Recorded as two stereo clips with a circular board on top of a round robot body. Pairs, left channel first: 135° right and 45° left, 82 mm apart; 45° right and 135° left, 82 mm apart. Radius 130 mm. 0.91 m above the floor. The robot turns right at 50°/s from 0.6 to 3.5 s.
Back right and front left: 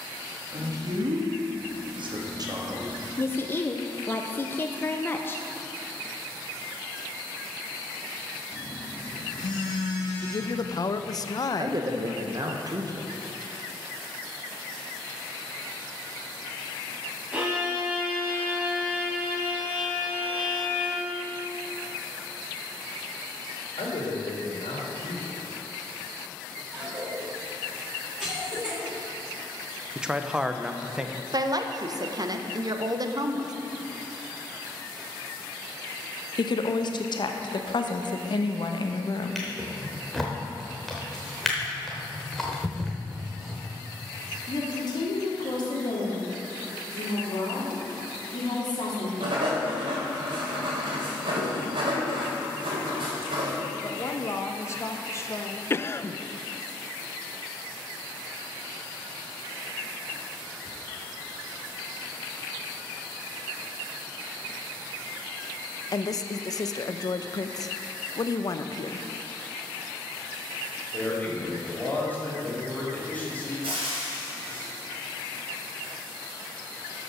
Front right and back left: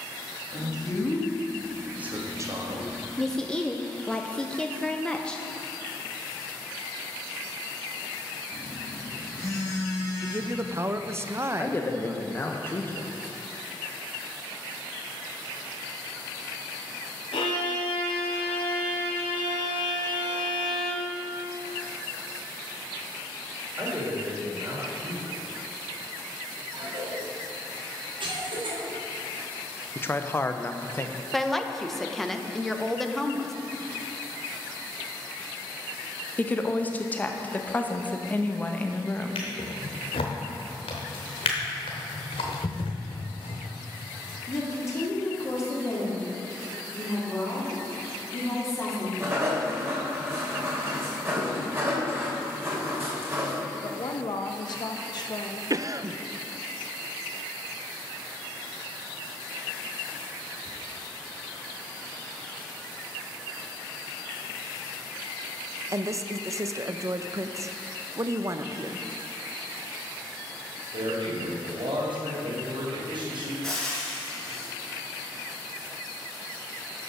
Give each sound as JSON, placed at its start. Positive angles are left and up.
{"t": 0.5, "sound": "a man speaking", "azimuth_deg": -10, "distance_m": 1.5}
{"t": 3.2, "sound": "a woman speaking", "azimuth_deg": -130, "distance_m": 0.8}
{"t": 8.5, "sound": "a phone buzzing", "azimuth_deg": -105, "distance_m": 3.0}
{"t": 10.2, "sound": "a man speaking", "azimuth_deg": -170, "distance_m": 0.6}
{"t": 11.6, "sound": "a man speaking", "azimuth_deg": 15, "distance_m": 0.8}
{"t": 17.3, "sound": "a violin", "azimuth_deg": -30, "distance_m": 1.4}
{"t": 23.8, "sound": "a man speaking", "azimuth_deg": -155, "distance_m": 2.0}
{"t": 26.7, "sound": "a cough", "azimuth_deg": 130, "distance_m": 3.5}
{"t": 29.9, "sound": "a man speaking", "azimuth_deg": -25, "distance_m": 0.8}
{"t": 31.3, "sound": "a woman speaking", "azimuth_deg": 40, "distance_m": 0.9}
{"t": 36.4, "sound": "a woman speaking", "azimuth_deg": -115, "distance_m": 0.9}
{"t": 39.4, "sound": "a drawer", "azimuth_deg": -45, "distance_m": 0.9}
{"t": 44.5, "sound": "a woman speaking", "azimuth_deg": -100, "distance_m": 2.5}
{"t": 49.2, "sound": "writing", "azimuth_deg": 70, "distance_m": 3.0}
{"t": 53.8, "sound": "a woman speaking", "azimuth_deg": -80, "distance_m": 0.9}
{"t": 55.7, "sound": "a cough", "azimuth_deg": 170, "distance_m": 0.6}
{"t": 60.6, "sound": "whispering", "azimuth_deg": 105, "distance_m": 3.0}
{"t": 65.9, "sound": "a woman speaking", "azimuth_deg": -175, "distance_m": 0.6}
{"t": 70.9, "sound": "a man speaking", "azimuth_deg": 155, "distance_m": 2.5}
{"t": 73.6, "sound": "frying", "azimuth_deg": 40, "distance_m": 2.0}